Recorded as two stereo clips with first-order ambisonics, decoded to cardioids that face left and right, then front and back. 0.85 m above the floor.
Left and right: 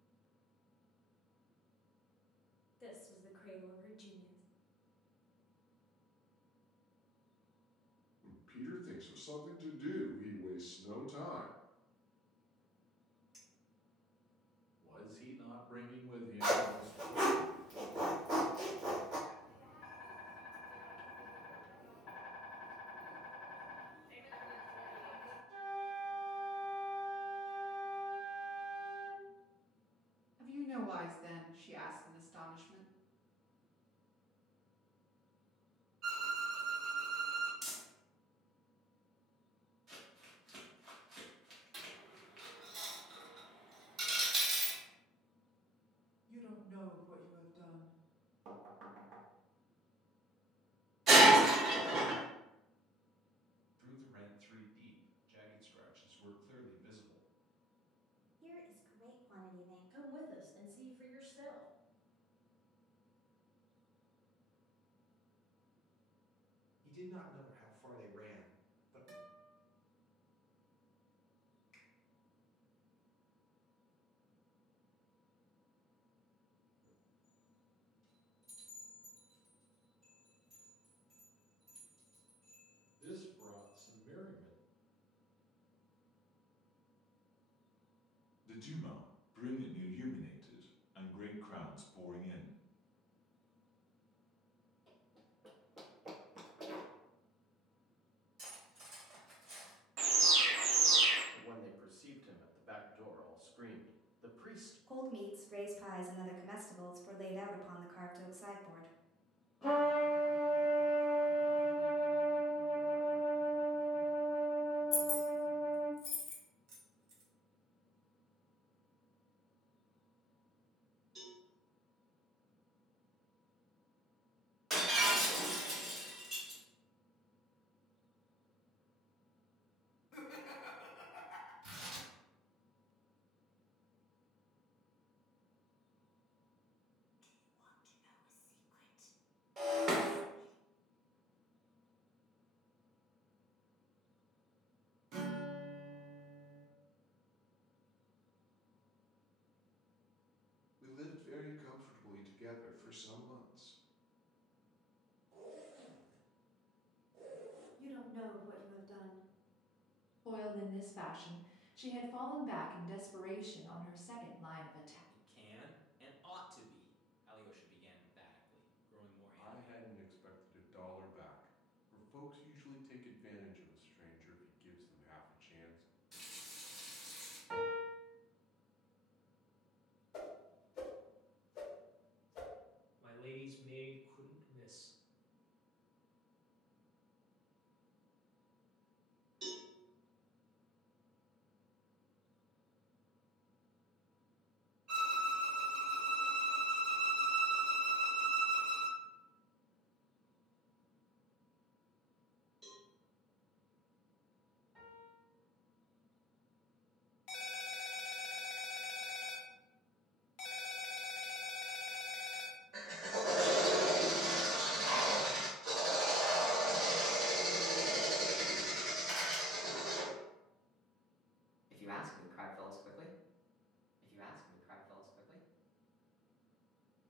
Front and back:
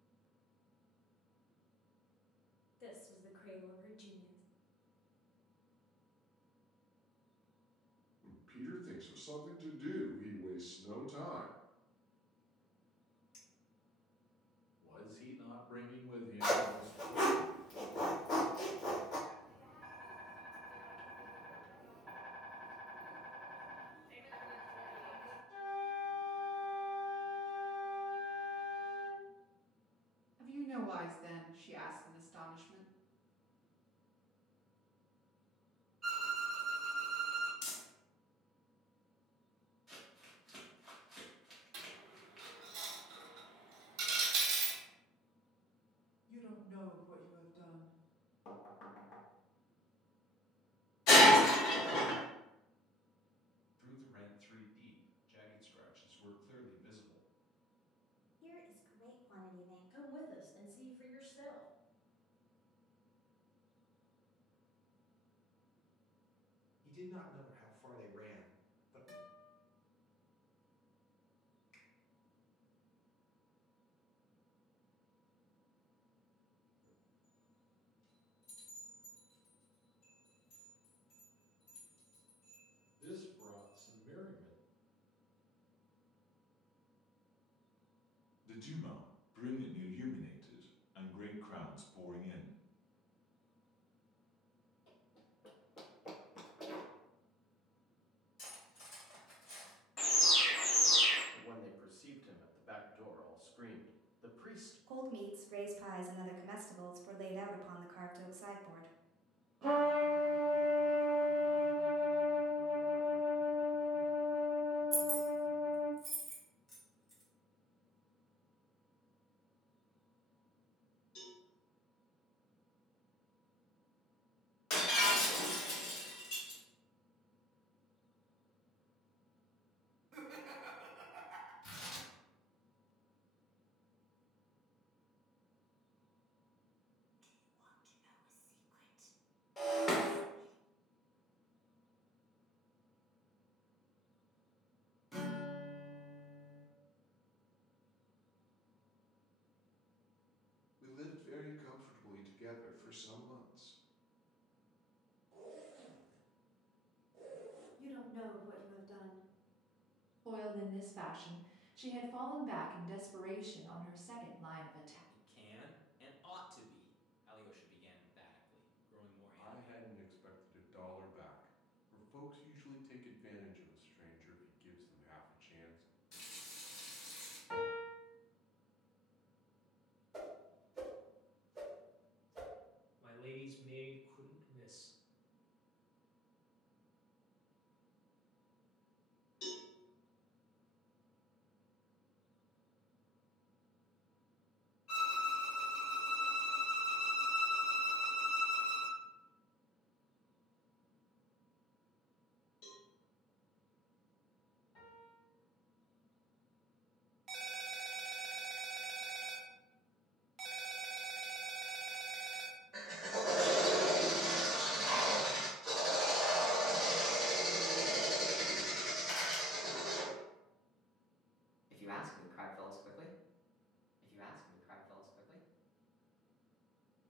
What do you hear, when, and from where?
2.8 s a woman speaking: 25° left, 0.8 m
8.2 s a man speaking: 75° left, 0.8 m
13.3 s a clink: 5° left, 1.8 m
14.8 s a man speaking: 20° right, 1.4 m
16.4 s a zipper: 55° right, 1.6 m
19.3 s tapping: 100° left, 0.9 m
25.5 s a flute: 45° right, 1.1 m
30.4 s a woman speaking: 135° right, 1.1 m
36.0 s a violin: 100° right, 1.0 m
37.6 s crumpling: 5° right, 0.5 m
39.9 s crumpling: 80° right, 0.9 m
41.7 s a dropped coin: 150° right, 0.8 m
46.3 s a woman speaking: straight ahead, 1.8 m
48.5 s knocking: 45° right, 0.5 m
51.1 s breaking glass: 35° right, 0.7 m
53.8 s a man speaking: 65° right, 1.2 m
58.4 s a woman speaking: 30° right, 1.5 m
59.9 s a woman speaking: 40° right, 1.4 m
66.8 s a man speaking: 50° right, 1.3 m
69.1 s a guitar: 90° right, 0.9 m
71.7 s a finger snap: 30° left, 1.2 m
76.8 s a chime: 15° right, 1.7 m
83.0 s a man speaking: 85° right, 1.2 m
88.5 s a man speaking: 30° left, 0.7 m
94.9 s running footsteps: 15° right, 1.4 m; by 96.9 s 110° right, 0.8 m
98.4 s cutlery clinking: 40° right, 1.6 m
100.0 s an alarm: 60° right, 0.6 m
101.3 s a man speaking: 45° right, 1.1 m
104.9 s a woman speaking: 175° right, 0.6 m
109.6 s a trumpet: 155° left, 0.8 m
114.9 s keys jangling: 115° left, 0.6 m
116.7 s keys jangling: 70° right, 0.8 m
121.2 s a cowbell: straight ahead, 1.7 m
124.7 s breaking glass: 15° right, 1.5 m
130.1 s laughter: 130° left, 0.6 m
131.6 s tearing paper: 45° right, 1.9 m
137.2 s whispering: 115° left, 0.6 m
139.6 s breaking glass: 55° right, 0.5 m
145.1 s a guitar: 90° right, 0.7 m
150.8 s a man speaking: straight ahead, 1.7 m
155.3 s a zipper: 130° right, 0.8 m
157.8 s a woman speaking: 45° right, 1.3 m
160.2 s a woman speaking: 120° left, 0.6 m
165.1 s a man speaking: 15° right, 0.7 m
169.4 s a man speaking: 35° left, 0.6 m
176.1 s a running tap: 5° left, 1.7 m
177.5 s a piano: 50° right, 1.0 m
180.1 s a whoosh: 105° left, 0.7 m
183.0 s a man speaking: 50° right, 1.2 m
189.4 s a cowbell: 35° right, 1.2 m
194.9 s a violin: 40° right, 1.7 m
202.6 s a cowbell: 15° right, 1.1 m
204.8 s a piano: 10° right, 1.8 m
207.3 s a ringtone: 115° left, 0.7 m
212.7 s a drill: 100° right, 1.1 m
219.1 s a camera shutter: 5° left, 1.0 m
221.7 s a man speaking: 20° left, 1.4 m
224.0 s a man speaking: 30° right, 1.2 m